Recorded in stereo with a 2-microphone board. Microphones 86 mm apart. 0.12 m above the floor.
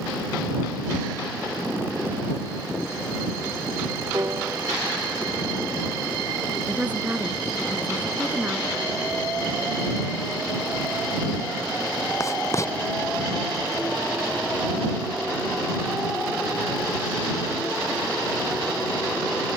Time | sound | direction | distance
4.1 | a piano | 40° right (ahead or behind) | ?
6.7 | a woman speaking | 20° right (ahead or behind) | ?
12.2 | writing | 35° left (ahead or behind) | ?